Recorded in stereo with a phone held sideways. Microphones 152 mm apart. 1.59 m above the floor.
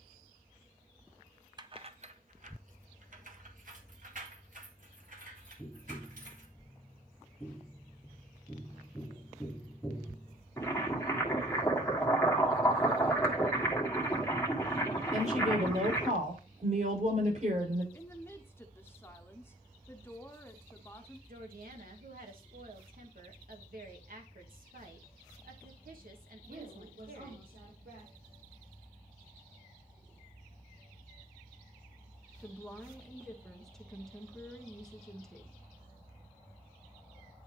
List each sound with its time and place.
1.6 s keys jangling: 30° right (ahead or behind), 0.5 m; by 6.5 s 60° right (ahead or behind), 3.5 m
5.6 s tapping: centre (ahead or behind), 1.6 m
10.6 s boiling: 15° left (ahead or behind), 1.6 m
15.1 s a woman speaking: 50° right (ahead or behind), 6 m
17.9 s a woman speaking: 15° left (ahead or behind), 0.8 m
21.3 s a woman speaking: 70° right (ahead or behind), 1.4 m
26.4 s a woman speaking: 75° right (ahead or behind), 3 m
32.4 s a woman speaking: 5° left (ahead or behind), 1.3 m